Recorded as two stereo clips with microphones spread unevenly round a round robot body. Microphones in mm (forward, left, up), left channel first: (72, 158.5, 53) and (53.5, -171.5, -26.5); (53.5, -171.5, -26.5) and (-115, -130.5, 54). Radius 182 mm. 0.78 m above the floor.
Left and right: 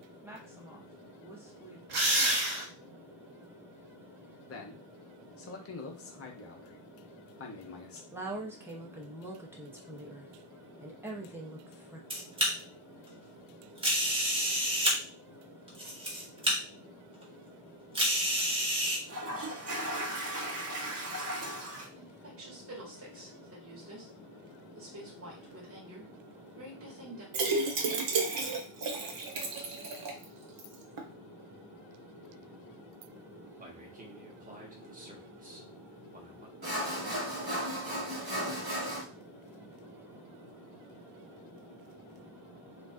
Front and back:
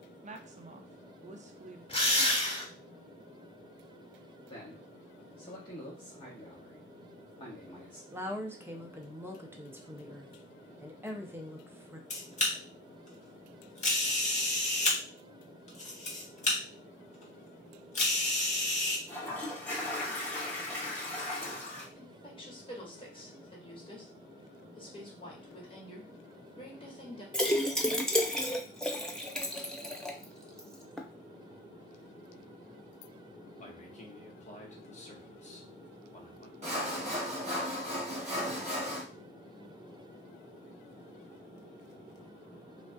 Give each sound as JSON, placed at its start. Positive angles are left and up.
{"t": 0.2, "sound": "a woman speaking", "azimuth_deg": -130, "distance_m": 0.5}
{"t": 1.9, "sound": "a drill", "azimuth_deg": -75, "distance_m": 1.4}
{"t": 4.5, "sound": "a man speaking", "azimuth_deg": 30, "distance_m": 0.8}
{"t": 8.1, "sound": "a woman speaking", "azimuth_deg": -65, "distance_m": 0.5}
{"t": 12.1, "sound": "a camera shutter", "azimuth_deg": -25, "distance_m": 1.2}
{"t": 19.1, "sound": "a toilet flushing", "azimuth_deg": -75, "distance_m": 1.5}
{"t": 22.0, "sound": "a woman speaking", "azimuth_deg": -55, "distance_m": 1.6}
{"t": 27.3, "sound": "a splash", "azimuth_deg": -125, "distance_m": 0.6}
{"t": 33.6, "sound": "a man speaking", "azimuth_deg": -35, "distance_m": 1.1}
{"t": 36.6, "sound": "sawing", "azimuth_deg": -125, "distance_m": 1.3}